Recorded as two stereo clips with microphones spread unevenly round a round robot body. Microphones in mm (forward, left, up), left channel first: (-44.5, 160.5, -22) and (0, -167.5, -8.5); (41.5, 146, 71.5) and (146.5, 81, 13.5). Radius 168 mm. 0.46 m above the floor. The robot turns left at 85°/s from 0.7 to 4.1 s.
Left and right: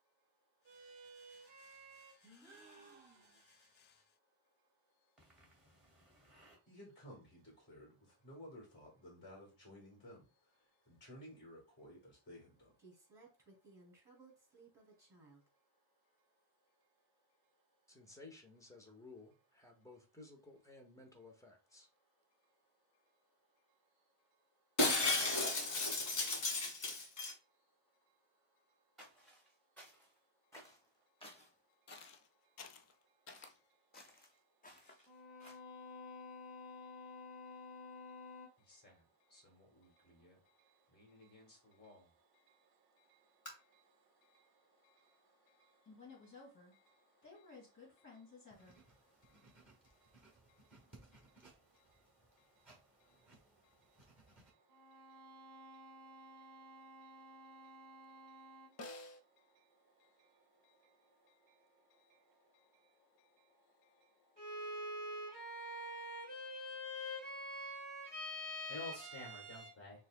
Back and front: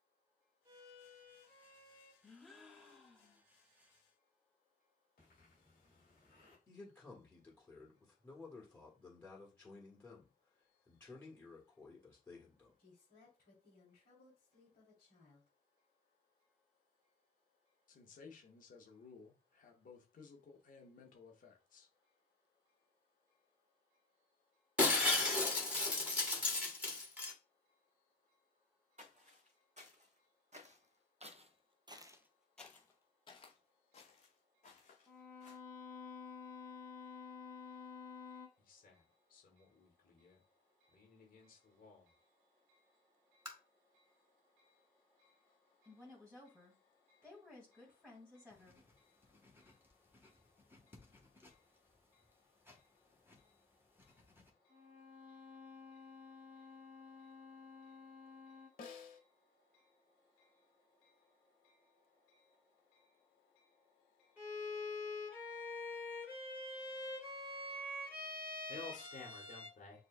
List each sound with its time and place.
0.7 s a violin: 40° right, 0.8 m; by 2.1 s 160° right, 0.8 m
2.2 s a gasp: 10° left, 0.7 m; by 3.5 s 95° right, 0.7 m
5.2 s breathing: 170° right, 2.5 m
6.7 s a man speaking: 50° left, 1.7 m
12.8 s a woman speaking: 165° right, 3 m
17.9 s a man speaking: 170° left, 0.9 m
24.8 s breaking glass: 50° left, 1.4 m
29.0 s footsteps: 10° left, 2.0 m; by 35.6 s 170° left, 1.9 m
35.1 s a violin: 55° left, 1.3 m
38.6 s a man speaking: 150° left, 1.6 m
43.5 s tapping: 35° left, 2.5 m
45.9 s a woman speaking: 45° left, 2 m
48.5 s writing: 5° left, 1.2 m
54.7 s a violin: 80° right, 0.9 m
58.8 s a snare drum: 150° left, 0.6 m
64.4 s a violin: 30° left, 2.5 m
68.7 s a man speaking: 120° left, 1.4 m